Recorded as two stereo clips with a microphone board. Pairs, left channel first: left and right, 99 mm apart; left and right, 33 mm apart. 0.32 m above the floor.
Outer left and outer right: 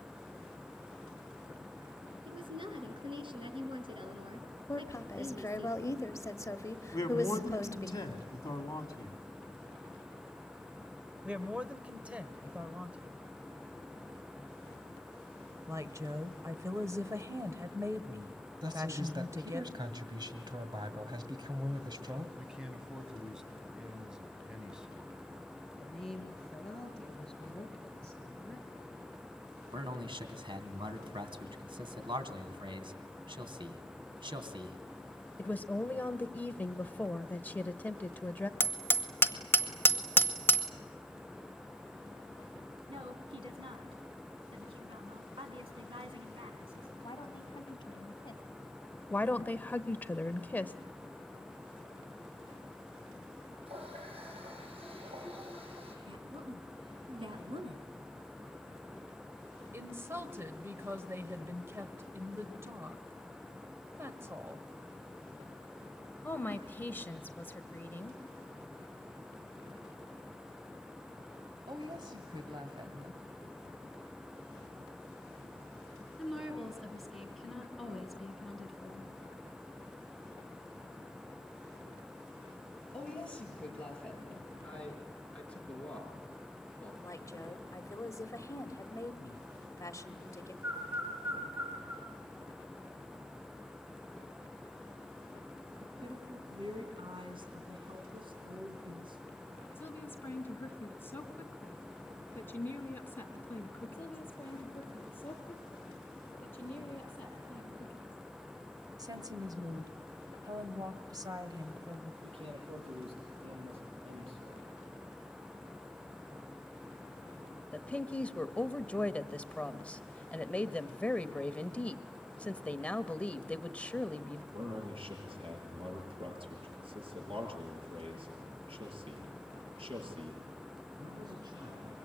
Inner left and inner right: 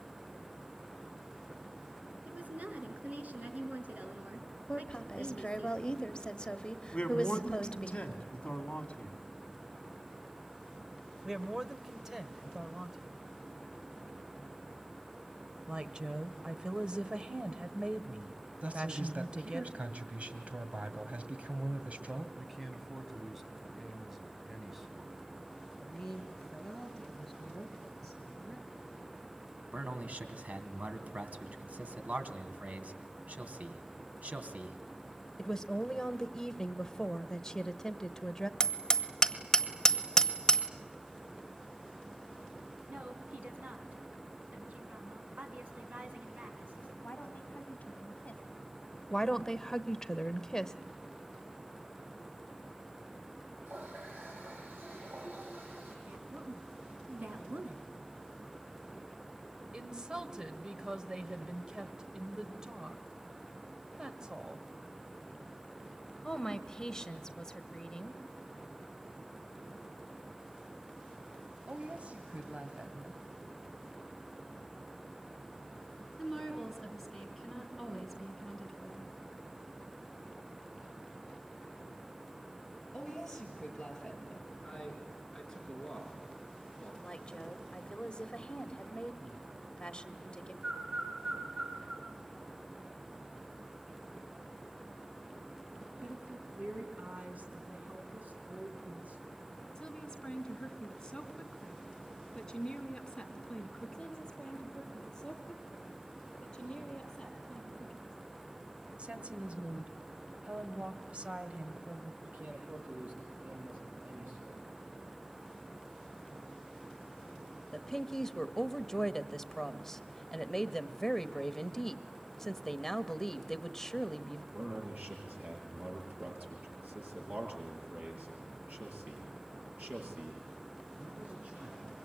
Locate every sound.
2.2 s a woman speaking: 60° right (ahead or behind), 3.5 m
4.7 s a woman speaking: 30° left (ahead or behind), 1.3 m
6.9 s a man speaking: 35° left (ahead or behind), 2.5 m
11.2 s a man speaking: 15° right (ahead or behind), 1.1 m
15.7 s a woman speaking: 30° right (ahead or behind), 1.3 m
18.6 s a man speaking: 50° right (ahead or behind), 2.0 m
22.4 s a man speaking: 10° right (ahead or behind), 1.9 m
25.8 s a woman speaking: 5° left (ahead or behind), 5 m
29.7 s a man speaking: 55° right (ahead or behind), 2.5 m
35.4 s a woman speaking: 20° left (ahead or behind), 0.9 m
38.6 s hammering: 25° left (ahead or behind), 0.9 m
42.9 s a woman speaking: 60° right (ahead or behind), 2.5 m
47.0 s a woman speaking: 55° left (ahead or behind), 1.7 m
49.1 s a woman speaking: 20° left (ahead or behind), 0.8 m
53.7 s a running tap: 80° right, 9 m
56.1 s a woman speaking: 65° right (ahead or behind), 3 m
59.7 s a woman speaking: 25° right (ahead or behind), 1.3 m
66.2 s a woman speaking: 20° left (ahead or behind), 1.3 m
71.7 s a woman speaking: 55° right (ahead or behind), 1.8 m
76.2 s a woman speaking: centre (ahead or behind), 3.5 m
82.9 s a woman speaking: 10° left (ahead or behind), 8 m
84.6 s a man speaking: 15° left (ahead or behind), 5 m
87.0 s a woman speaking: 35° left (ahead or behind), 1.6 m
90.6 s a bird: 20° right (ahead or behind), 3.5 m
95.8 s a woman speaking: 60° right (ahead or behind), 2.5 m
99.8 s a woman speaking: 20° left (ahead or behind), 3 m
103.9 s a woman speaking: 20° left (ahead or behind), 8 m
109.0 s a woman speaking: 45° right (ahead or behind), 1.9 m
112.2 s a man speaking: 75° right (ahead or behind), 8.5 m
117.7 s a woman speaking: 15° left (ahead or behind), 1.0 m
124.5 s a man speaking: 65° right (ahead or behind), 6.5 m
131.0 s a man speaking: 45° right (ahead or behind), 4.5 m